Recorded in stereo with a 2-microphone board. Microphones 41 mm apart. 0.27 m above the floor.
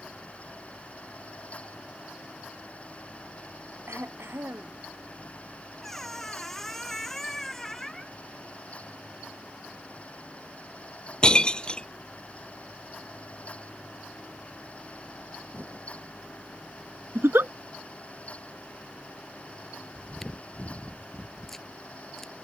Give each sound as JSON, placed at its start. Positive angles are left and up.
{"t": 3.9, "sound": "throat clearing", "side_deg": -75}
{"t": 5.8, "sound": "a squeak", "side_deg": 5}
{"t": 11.2, "sound": "breaking glass", "side_deg": 25}
{"t": 15.5, "sound": "typing on a keyboard", "side_deg": -60}
{"t": 17.1, "sound": "a giggle", "side_deg": -80}
{"t": 19.9, "sound": "chewing", "side_deg": 10}